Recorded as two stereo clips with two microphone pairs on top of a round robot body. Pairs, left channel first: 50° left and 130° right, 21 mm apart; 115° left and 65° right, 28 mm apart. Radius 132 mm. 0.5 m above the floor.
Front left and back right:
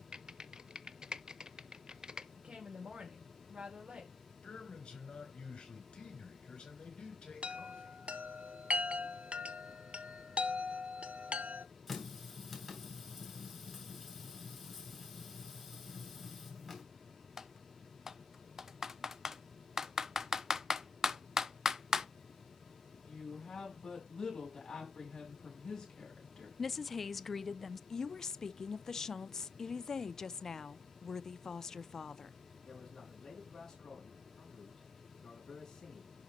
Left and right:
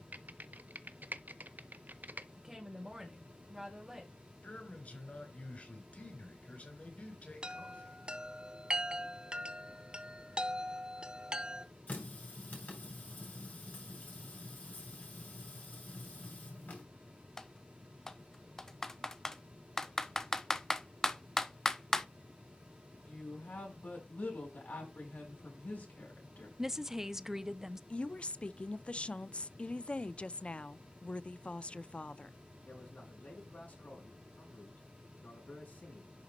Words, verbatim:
Came in the morning, rather late. Germans are not usually tea drinkers, and they do take coffee. But little to apprehend from his character. Missus Hayes greeted them. You were speaking of the Champs-Élysées just now, worthy foster father. There was not a blade of grass growing en route, nor a bird singing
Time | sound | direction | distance
0.1 | typing on a keyboard | 80° right | 0.6 m
2.4 | a woman speaking | 140° right | 3 m
4.4 | a man speaking | 75° left | 4.5 m
7.4 | a chime | 125° right | 0.7 m
11.9 | a running tap | 140° left | 3.5 m
17.4 | typing on a keyboard | 175° right | 1.1 m
23.1 | a woman speaking | 105° left | 5.5 m
26.6 | a woman speaking | 30° right | 0.8 m
27.9 | a woman speaking | 95° left | 0.7 m
32.6 | a man speaking | 105° left | 5 m